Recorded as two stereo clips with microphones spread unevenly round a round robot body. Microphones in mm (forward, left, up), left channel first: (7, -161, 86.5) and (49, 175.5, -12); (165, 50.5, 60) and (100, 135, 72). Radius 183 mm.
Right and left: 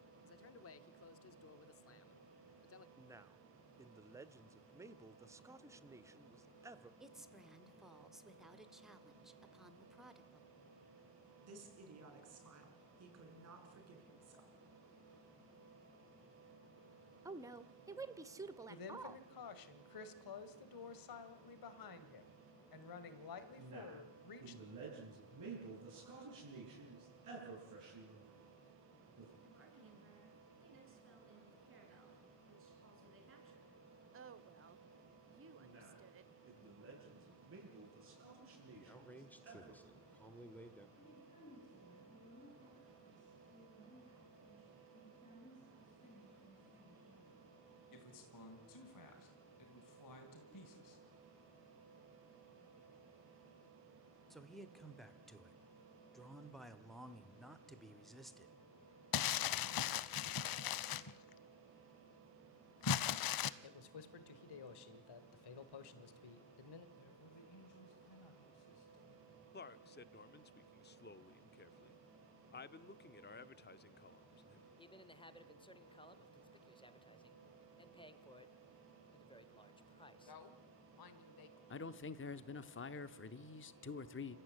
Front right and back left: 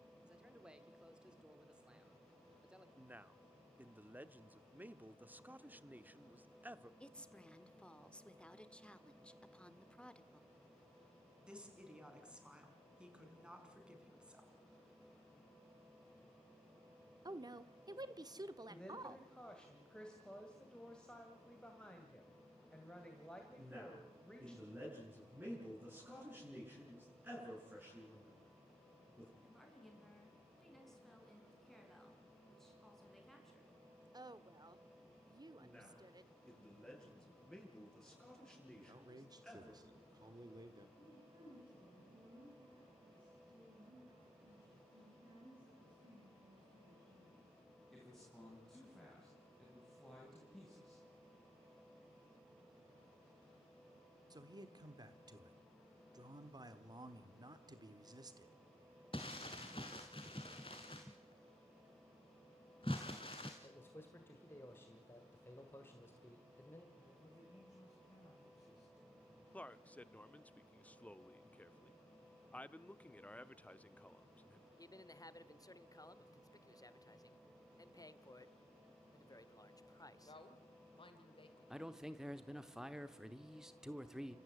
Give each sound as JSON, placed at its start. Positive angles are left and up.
{"t": 0.3, "sound": "a man speaking", "azimuth_deg": -145, "distance_m": 1.0}
{"t": 3.0, "sound": "a man speaking", "azimuth_deg": 55, "distance_m": 1.1}
{"t": 7.0, "sound": "a woman speaking", "azimuth_deg": 15, "distance_m": 1.7}
{"t": 11.4, "sound": "a woman speaking", "azimuth_deg": 45, "distance_m": 5.5}
{"t": 17.2, "sound": "a woman speaking", "azimuth_deg": 115, "distance_m": 1.2}
{"t": 18.7, "sound": "a woman speaking", "azimuth_deg": -135, "distance_m": 2.0}
{"t": 23.6, "sound": "a man speaking", "azimuth_deg": 55, "distance_m": 8.0}
{"t": 29.4, "sound": "a woman speaking", "azimuth_deg": 35, "distance_m": 5.0}
{"t": 34.1, "sound": "a woman speaking", "azimuth_deg": 80, "distance_m": 1.3}
{"t": 35.6, "sound": "a man speaking", "azimuth_deg": 30, "distance_m": 9.5}
{"t": 38.7, "sound": "a man speaking", "azimuth_deg": 155, "distance_m": 1.5}
{"t": 41.0, "sound": "a woman speaking", "azimuth_deg": -175, "distance_m": 8.5}
{"t": 47.9, "sound": "a man speaking", "azimuth_deg": -140, "distance_m": 4.5}
{"t": 54.3, "sound": "a man speaking", "azimuth_deg": 145, "distance_m": 1.3}
{"t": 59.1, "sound": "crumpling", "azimuth_deg": -125, "distance_m": 0.6}
{"t": 63.6, "sound": "a man speaking", "azimuth_deg": -120, "distance_m": 1.9}
{"t": 67.0, "sound": "a man speaking", "azimuth_deg": -115, "distance_m": 4.0}
{"t": 69.5, "sound": "a man speaking", "azimuth_deg": -40, "distance_m": 0.8}
{"t": 74.8, "sound": "a man speaking", "azimuth_deg": -10, "distance_m": 1.4}
{"t": 80.2, "sound": "a woman speaking", "azimuth_deg": -70, "distance_m": 2.5}
{"t": 81.7, "sound": "a man speaking", "azimuth_deg": -135, "distance_m": 0.9}